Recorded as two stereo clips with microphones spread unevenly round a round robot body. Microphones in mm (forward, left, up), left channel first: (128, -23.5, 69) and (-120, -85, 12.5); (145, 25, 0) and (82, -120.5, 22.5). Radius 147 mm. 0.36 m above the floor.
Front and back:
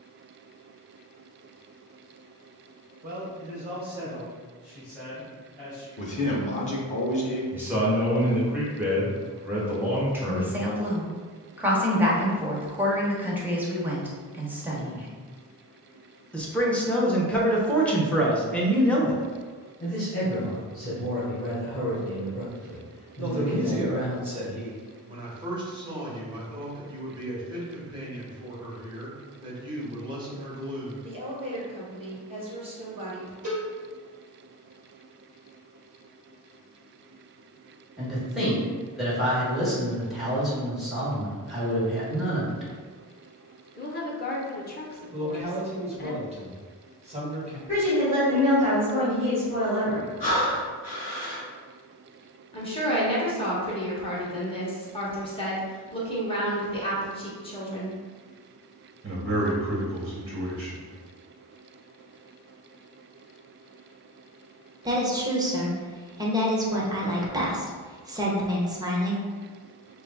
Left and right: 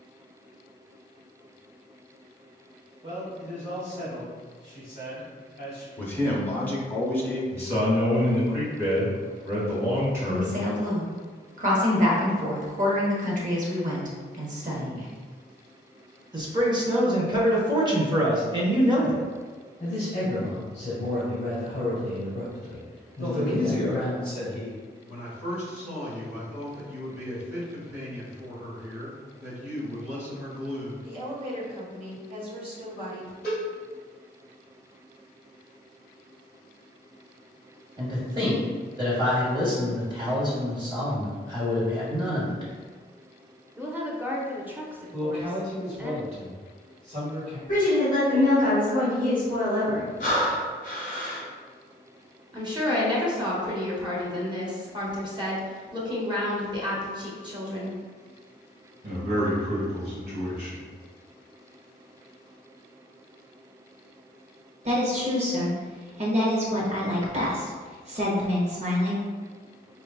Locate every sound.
3.0 s a man speaking: 175° right, 1.3 m; by 5.9 s 95° left, 2 m
6.0 s a man speaking: 55° left, 0.8 m
7.5 s a man speaking: 175° left, 1.0 m
10.3 s a woman speaking: 100° right, 1.2 m
16.3 s a man speaking: 100° right, 0.8 m
19.8 s a man speaking: 85° left, 1.7 m
23.2 s a man speaking: 130° right, 1.4 m
25.1 s a man speaking: 155° left, 1.1 m
31.0 s a woman speaking: 150° right, 1.4 m
33.4 s a cowbell: 130° left, 2.0 m
38.0 s a man speaking: 120° right, 1.5 m
43.8 s a woman speaking: 30° right, 0.9 m
45.1 s a man speaking: 145° right, 1.5 m
47.7 s a woman speaking: 135° left, 1.7 m
50.2 s breathing: 80° left, 1.8 m
52.5 s a woman speaking: 60° right, 1.3 m
59.0 s a man speaking: 150° right, 1.2 m
64.8 s a woman speaking: 130° right, 0.9 m